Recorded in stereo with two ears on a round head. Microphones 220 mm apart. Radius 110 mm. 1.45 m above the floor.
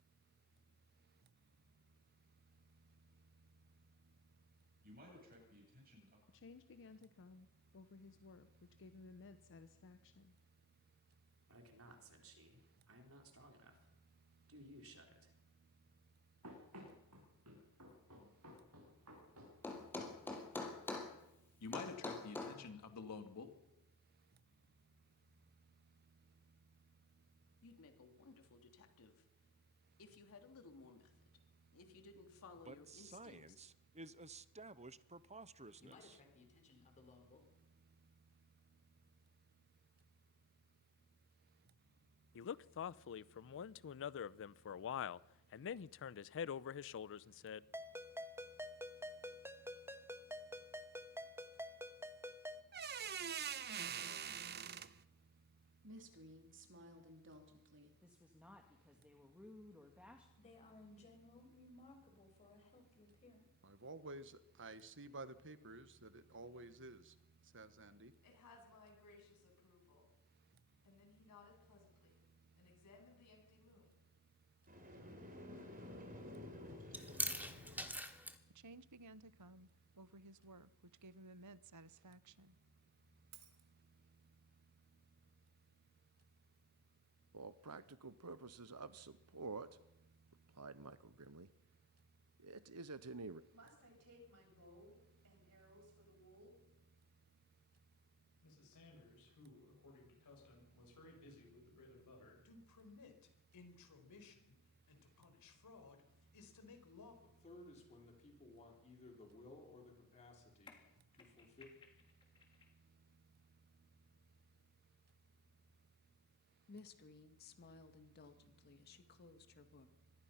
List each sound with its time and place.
4.8 s a man speaking: 40° right (ahead or behind), 9.5 m
6.3 s a woman speaking: 50° left (ahead or behind), 1.1 m
11.5 s a man speaking: 60° right (ahead or behind), 4 m
16.4 s running footsteps: 70° right (ahead or behind), 7 m; by 20.6 s 60° right (ahead or behind), 10.5 m
19.6 s a thud: 10° left (ahead or behind), 4 m
21.6 s a man speaking: 75° left (ahead or behind), 3 m
27.6 s a woman speaking: 60° left (ahead or behind), 3 m
32.6 s a man speaking: 25° right (ahead or behind), 0.7 m
35.8 s a man speaking: 30° left (ahead or behind), 5 m
42.4 s a man speaking: 55° left (ahead or behind), 0.7 m
47.7 s a ringtone: 10° right (ahead or behind), 1.1 m
52.7 s a squeak: 40° right (ahead or behind), 0.7 m
55.8 s a woman speaking: 50° right (ahead or behind), 3 m
58.0 s a woman speaking: 5° right (ahead or behind), 1.8 m
60.4 s a woman speaking: 25° left (ahead or behind), 6 m
63.6 s a man speaking: 50° right (ahead or behind), 1.2 m
68.2 s a woman speaking: 75° left (ahead or behind), 9.5 m
74.7 s a sliding door: 35° right (ahead or behind), 4 m
76.9 s chewing: 5° right (ahead or behind), 1.4 m
78.5 s a woman speaking: 80° right, 0.8 m
83.3 s a dropped coin: 65° right (ahead or behind), 3.5 m
87.3 s a man speaking: 65° right (ahead or behind), 0.8 m
93.5 s a woman speaking: 70° right (ahead or behind), 9.5 m
98.4 s a man speaking: 90° left, 7 m
102.5 s a man speaking: 80° left, 5 m
107.2 s a man speaking: 30° left (ahead or behind), 5 m
110.7 s a crack: 20° left (ahead or behind), 3.5 m
116.7 s a woman speaking: 40° left (ahead or behind), 2 m